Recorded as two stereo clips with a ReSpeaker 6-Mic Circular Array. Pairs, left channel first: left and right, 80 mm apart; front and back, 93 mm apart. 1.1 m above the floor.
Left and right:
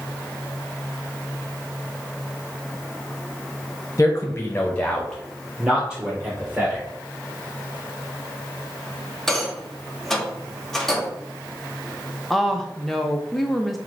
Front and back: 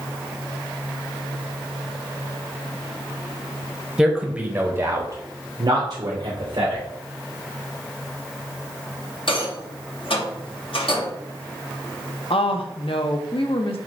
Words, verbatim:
There could be no doubt, not to an empathetic. Ah, no, we were mis-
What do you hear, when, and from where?
4.0 s a man speaking: 95° left, 0.8 m; by 6.8 s 155° right, 1.4 m
9.3 s a rattle: 5° left, 0.9 m
12.3 s a woman speaking: straight ahead, 0.8 m